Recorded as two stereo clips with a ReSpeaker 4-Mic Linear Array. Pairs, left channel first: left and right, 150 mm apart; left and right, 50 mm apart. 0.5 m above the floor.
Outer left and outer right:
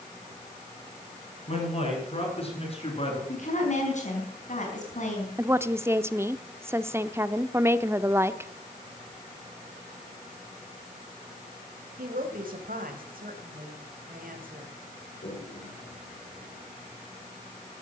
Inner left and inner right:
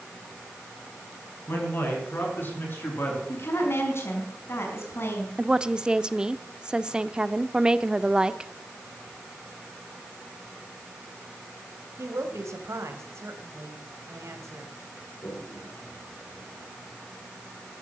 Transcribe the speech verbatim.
When light brought this mixture by the... We cannot manage him. That is plain. And what do you say to me, says Saint Kevin, for making her the like? He will be surprised, certainly, when answer.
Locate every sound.
1.5 s a man speaking: 45° left (ahead or behind), 8 m; by 3.2 s 40° left (ahead or behind), 7 m
3.3 s a woman speaking: 55° left (ahead or behind), 5 m
5.4 s a woman speaking: 15° right (ahead or behind), 0.7 m
12.0 s a woman speaking: 70° right (ahead or behind), 2.5 m
15.2 s a toilet flushing: 60° left (ahead or behind), 9 m